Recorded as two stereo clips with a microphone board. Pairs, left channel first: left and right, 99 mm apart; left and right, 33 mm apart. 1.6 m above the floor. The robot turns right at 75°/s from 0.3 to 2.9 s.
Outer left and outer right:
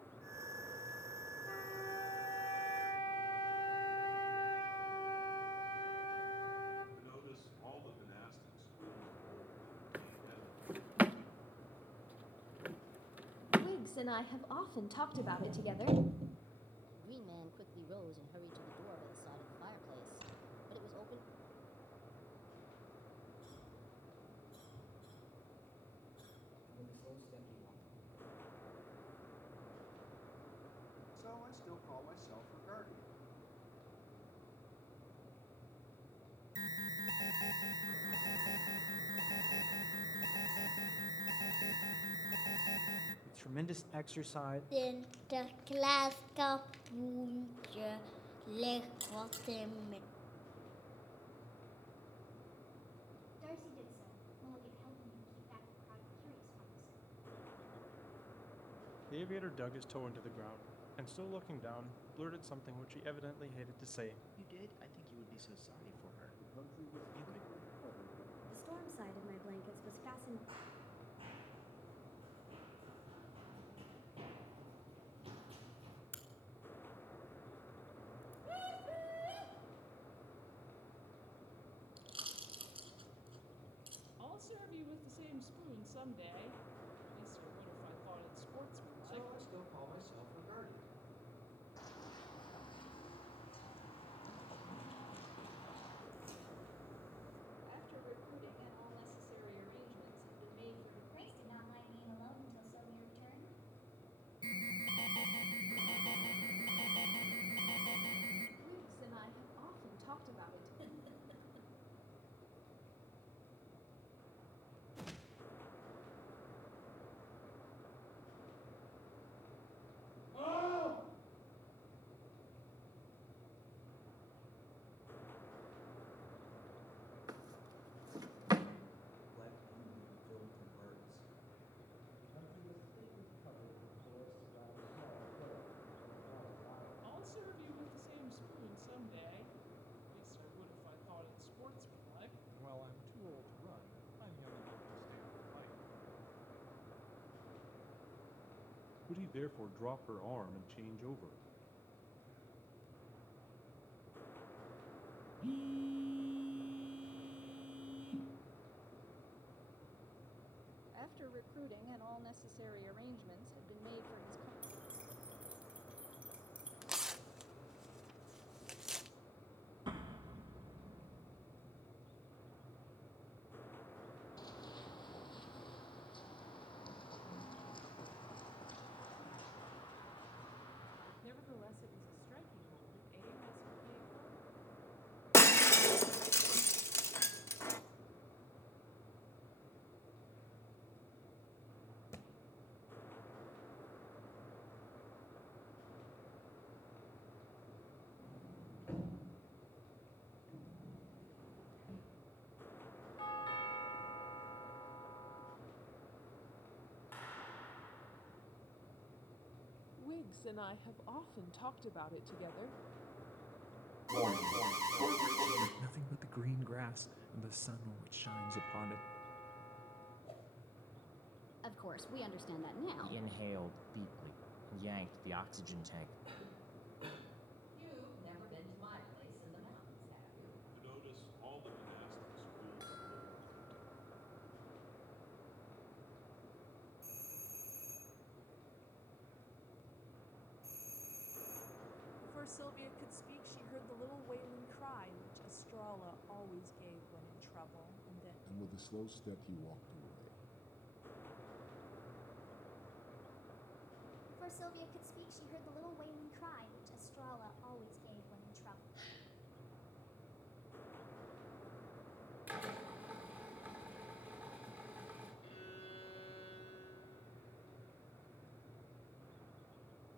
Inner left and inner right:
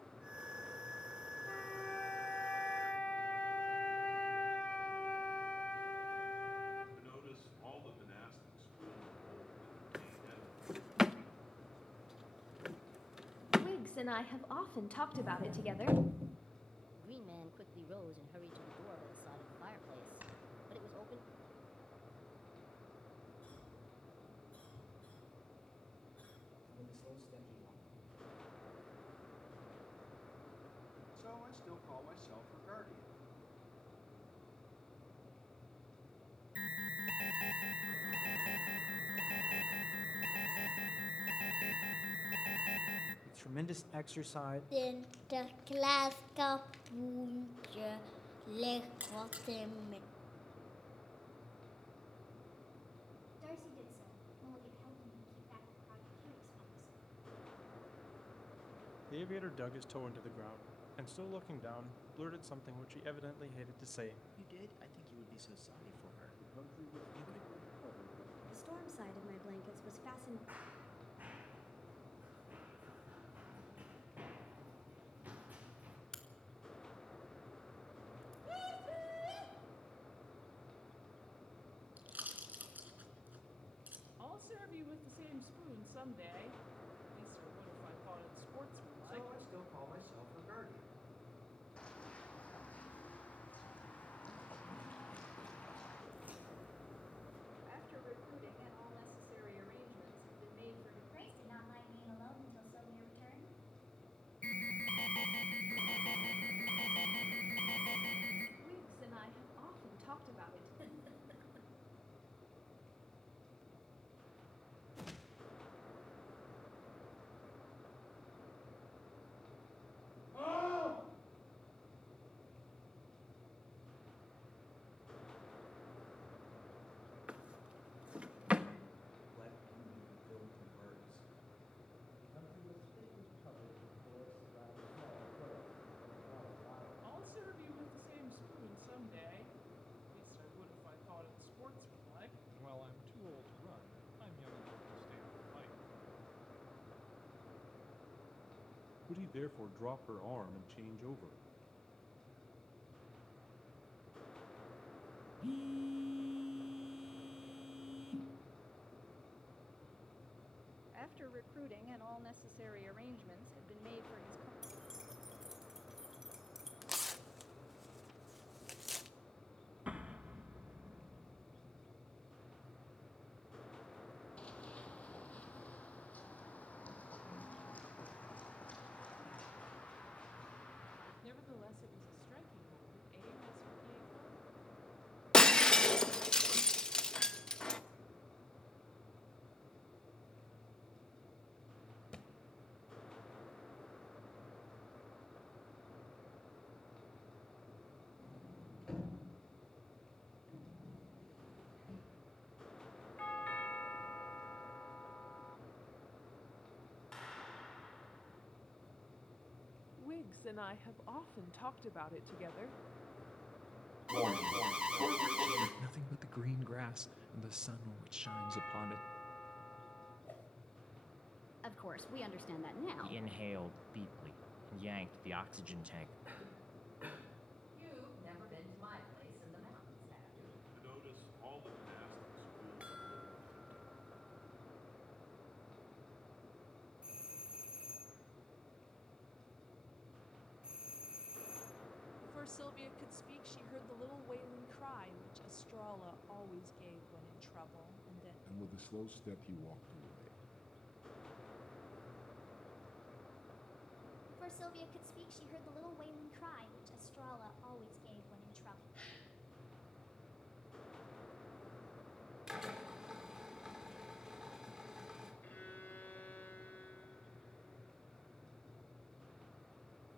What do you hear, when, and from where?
1.4 s a flute: 20° left, 2.5 m; by 6.8 s 130° left, 2.5 m
7.0 s a man speaking: 40° left (ahead or behind), 4.5 m
9.9 s a drawer: 15° right (ahead or behind), 0.7 m
13.6 s a woman speaking: 50° left (ahead or behind), 1.8 m
15.1 s a sliding door: 85° right, 0.6 m
17.0 s a woman speaking: 45° right (ahead or behind), 0.9 m
20.2 s snoring: 75° right (ahead or behind), 4 m
23.4 s a cough: 60° left (ahead or behind), 8 m
26.7 s a man speaking: 20° left (ahead or behind), 6 m
31.2 s a man speaking: 35° left (ahead or behind), 3 m
36.5 s an alarm: 40° right (ahead or behind), 0.6 m
43.2 s a man speaking: 5° left (ahead or behind), 0.9 m
44.7 s singing: centre (ahead or behind), 1.1 m
49.0 s a buzzer: 60° right (ahead or behind), 7 m
53.4 s a woman speaking: 15° right (ahead or behind), 4.5 m
59.1 s a man speaking: 5° left (ahead or behind), 0.8 m
64.4 s a man speaking: 10° left (ahead or behind), 1.8 m
66.4 s a man speaking: 40° left (ahead or behind), 2.5 m
68.5 s a woman speaking: 20° right (ahead or behind), 2.5 m
70.5 s running footsteps: 60° right (ahead or behind), 5 m; by 76.0 s 70° right (ahead or behind), 8.5 m
76.1 s a crack: 20° left (ahead or behind), 3 m
78.4 s a scream: 20° right (ahead or behind), 5 m
82.0 s a pop: 65° right (ahead or behind), 3.5 m
84.2 s a woman speaking: 80° right, 2.5 m
89.0 s a man speaking: 70° right (ahead or behind), 5.5 m
91.8 s running footsteps: 40° left (ahead or behind), 4 m; by 96.0 s 60° left (ahead or behind), 6.5 m
96.1 s footsteps: 70° right (ahead or behind), 6 m
97.6 s a woman speaking: 80° right, 4.5 m
101.1 s a woman speaking: 80° left, 8 m
104.4 s an alarm: 50° left (ahead or behind), 1.9 m
108.6 s a woman speaking: 45° right (ahead or behind), 3.5 m
110.8 s a giggle: 75° right (ahead or behind), 4 m
115.0 s a whoosh: centre (ahead or behind), 0.7 m
120.3 s a scream: 85° left, 6.5 m
127.3 s a drawer: 40° right (ahead or behind), 1.4 m
129.3 s a man speaking: 35° left (ahead or behind), 7.5 m
132.2 s a man speaking: 60° left (ahead or behind), 7.5 m
137.0 s a woman speaking: 75° right (ahead or behind), 2.5 m
142.5 s a man speaking: 35° right (ahead or behind), 1.2 m
149.1 s a man speaking: 10° left (ahead or behind), 0.8 m
155.4 s a phone buzzing: 15° right (ahead or behind), 2.5 m
160.9 s a woman speaking: 45° right (ahead or behind), 0.8 m
164.6 s keys jangling: 15° right (ahead or behind), 3 m
166.8 s tearing paper: 5° right (ahead or behind), 0.8 m
169.9 s an explosion: 50° right (ahead or behind), 2.0 m
174.4 s running footsteps: 40° left (ahead or behind), 2.5 m; by 181.1 s 50° left (ahead or behind), 6.5 m
181.2 s a woman speaking: 20° left (ahead or behind), 2.5 m
185.3 s breaking glass: 25° left (ahead or behind), 0.9 m
192.1 s a thud: 30° left (ahead or behind), 1.5 m
198.2 s a sliding door: 20° left (ahead or behind), 7.5 m
203.2 s a doorbell: 50° left (ahead or behind), 0.7 m
207.1 s a clap: 20° left (ahead or behind), 5 m
210.0 s a woman speaking: 55° left (ahead or behind), 0.7 m
214.1 s an alarm: 35° right (ahead or behind), 2.5 m
215.8 s a man speaking: 25° right (ahead or behind), 0.8 m
218.2 s a doorbell: 85° left, 7 m
220.2 s a whoosh: 80° left, 4.5 m
221.6 s a woman speaking: 50° left (ahead or behind), 1.4 m
223.0 s a man speaking: 40° right (ahead or behind), 0.6 m
226.2 s a cough: 70° right (ahead or behind), 5 m
227.7 s a woman speaking: 85° right, 6.5 m
230.7 s a man speaking: 80° right, 4 m
232.8 s a chime: 45° right (ahead or behind), 4 m
237.0 s a doorbell: 30° right (ahead or behind), 1.5 m
242.2 s a woman speaking: 25° left (ahead or behind), 0.9 m
248.5 s a man speaking: 50° left (ahead or behind), 0.8 m
254.3 s a woman speaking: 30° left (ahead or behind), 1.6 m
258.9 s a gasp: 45° left (ahead or behind), 8.5 m
262.5 s a drill: 20° right (ahead or behind), 5 m
265.4 s a violin: 75° left (ahead or behind), 2.5 m